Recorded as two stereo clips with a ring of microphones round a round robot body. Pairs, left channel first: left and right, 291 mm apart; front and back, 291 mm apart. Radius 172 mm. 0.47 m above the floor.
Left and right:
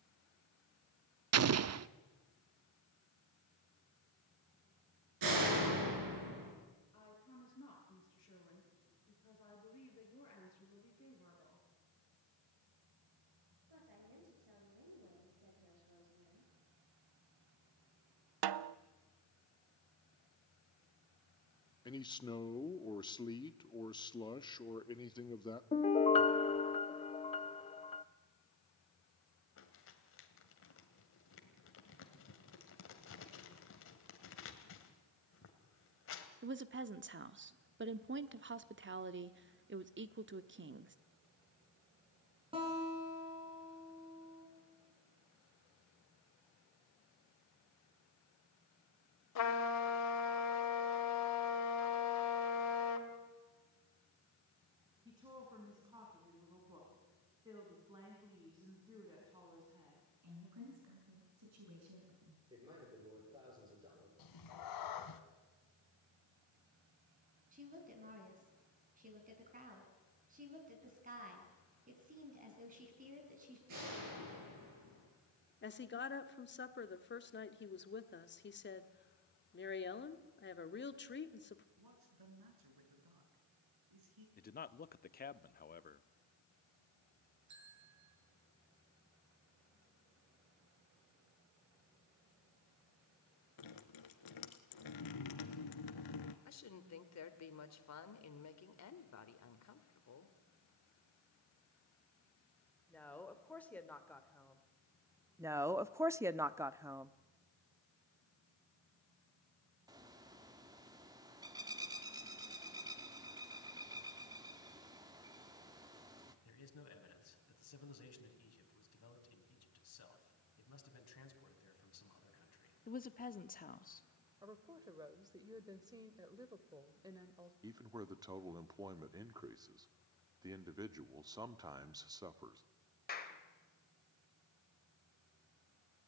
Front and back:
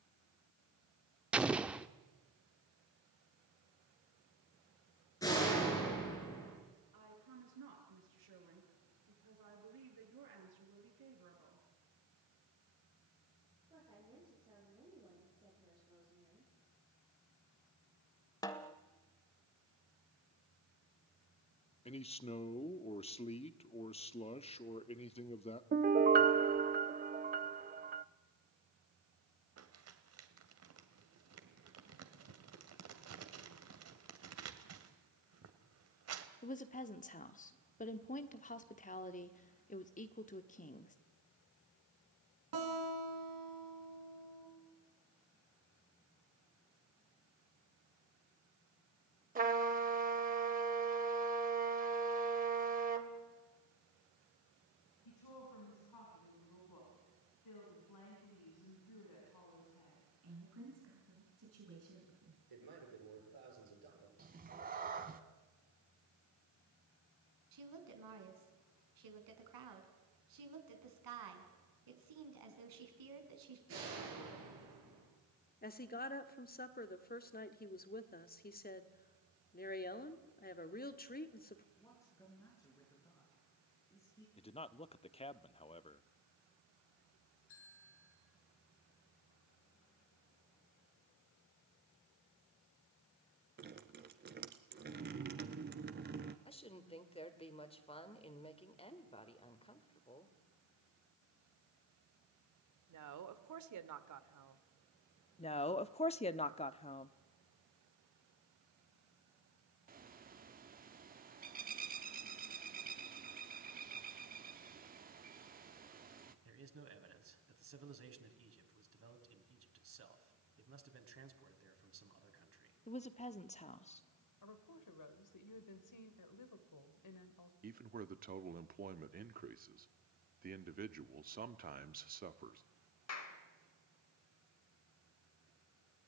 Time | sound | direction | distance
1.3 | an explosion | 95° right | 0.7 m
5.2 | a door slam | 80° right | 5.5 m
6.9 | a woman speaking | 170° left | 7 m
13.7 | a woman speaking | 105° right | 9.5 m
18.4 | a snare drum | 80° right | 0.6 m
21.9 | a man speaking | 35° left | 1.0 m
25.7 | a piano | 140° left | 0.8 m
29.6 | crumpling | 140° left | 2 m
36.4 | a woman speaking | 55° right | 1.1 m
42.5 | a guitar | 165° right | 6 m
49.4 | a trumpet | 120° left | 3 m
55.0 | a woman speaking | 15° right | 7 m
60.2 | a woman speaking | 130° right | 6.5 m
62.5 | a man speaking | 170° right | 9 m
64.2 | a cat meowing | 115° left | 1.6 m
67.5 | a woman speaking | 155° right | 4.5 m
73.7 | a door slam | 130° right | 10 m
75.6 | a woman speaking | 50° left | 1.7 m
81.8 | a man speaking | 80° right | 6 m
84.4 | a man speaking | 55° left | 0.8 m
87.5 | a bell | 55° right | 5.5 m
93.6 | dripping | 120° left | 1.3 m
96.5 | a woman speaking | 70° left | 2 m
102.9 | a woman speaking | 175° left | 1.7 m
105.4 | a woman speaking | 25° right | 0.7 m
109.9 | a bird | 155° right | 1.4 m
116.5 | a man speaking | 135° left | 3 m
122.9 | a woman speaking | 50° left | 1.2 m
124.4 | a woman speaking | 15° right | 2 m
127.6 | a man speaking | 155° right | 0.8 m
133.1 | a clap | 30° left | 2.5 m